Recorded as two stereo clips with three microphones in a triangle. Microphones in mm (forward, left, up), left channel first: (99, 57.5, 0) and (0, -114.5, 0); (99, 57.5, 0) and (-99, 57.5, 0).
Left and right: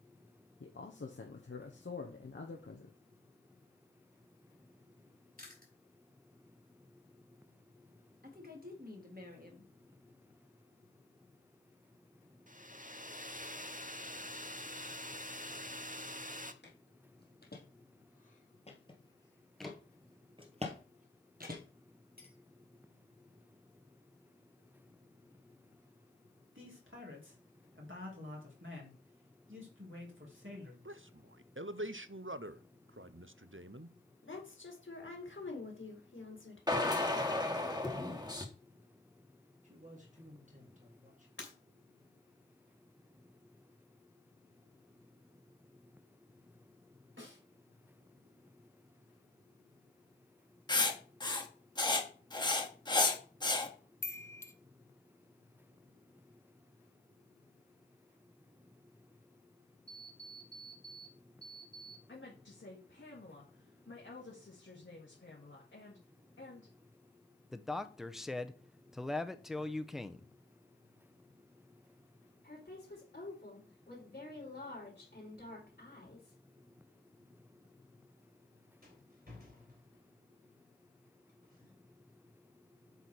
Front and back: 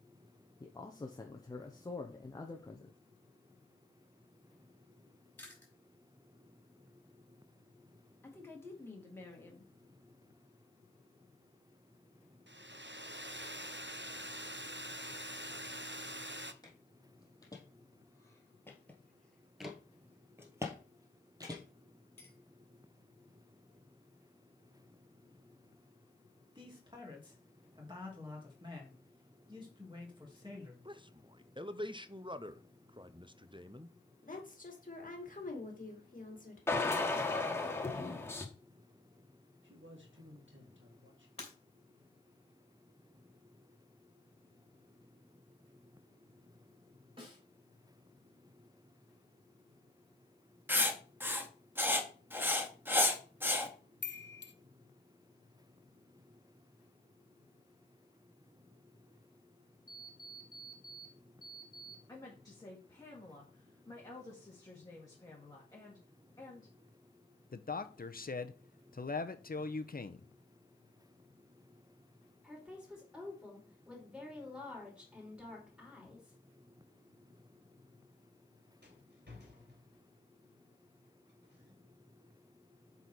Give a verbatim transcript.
He also sent with her a sword and other presents. I think I did mean to marry him. These pirates, a bad lot of men, used to wait for sailors. Bless my elevation rudder, cried Mister Damon. That's just where I'm coming with you, he answered. She was too intent on watching. I meant to say Pamela. My eldest sister's name is Pamela, and, and... The doctor said to leave it till you came. Her face was oval, with very large and dark eyes.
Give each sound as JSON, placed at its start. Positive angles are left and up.
{"t": 0.6, "sound": "a man speaking", "azimuth_deg": 70, "distance_m": 0.9}
{"t": 5.4, "sound": "chewing", "azimuth_deg": -80, "distance_m": 4.0}
{"t": 8.2, "sound": "a woman speaking", "azimuth_deg": -80, "distance_m": 2.0}
{"t": 12.5, "sound": "a hair dryer", "azimuth_deg": -165, "distance_m": 0.5}
{"t": 16.6, "sound": "footsteps", "azimuth_deg": 65, "distance_m": 3.5}
{"t": 22.2, "sound": "a clink", "azimuth_deg": -80, "distance_m": 3.5}
{"t": 26.6, "sound": "a man speaking", "azimuth_deg": -115, "distance_m": 2.5}
{"t": 30.9, "sound": "a man speaking", "azimuth_deg": -120, "distance_m": 0.5}
{"t": 34.2, "sound": "a woman speaking", "azimuth_deg": 45, "distance_m": 2.0}
{"t": 36.7, "sound": "a drill", "azimuth_deg": -65, "distance_m": 1.1}
{"t": 39.6, "sound": "a man speaking", "azimuth_deg": -170, "distance_m": 1.9}
{"t": 41.4, "sound": "breaking glass", "azimuth_deg": 60, "distance_m": 3.0}
{"t": 47.2, "sound": "a snare drum", "azimuth_deg": -120, "distance_m": 4.5}
{"t": 50.7, "sound": "writing", "azimuth_deg": 110, "distance_m": 1.0}
{"t": 54.0, "sound": "a chime", "azimuth_deg": -15, "distance_m": 0.7}
{"t": 59.9, "sound": "an alarm clock", "azimuth_deg": 5, "distance_m": 1.4}
{"t": 62.1, "sound": "a woman speaking", "azimuth_deg": 70, "distance_m": 1.8}
{"t": 67.5, "sound": "a man speaking", "azimuth_deg": -30, "distance_m": 0.6}
{"t": 72.4, "sound": "a woman speaking", "azimuth_deg": 95, "distance_m": 3.5}
{"t": 78.8, "sound": "a rattle", "azimuth_deg": -155, "distance_m": 2.5}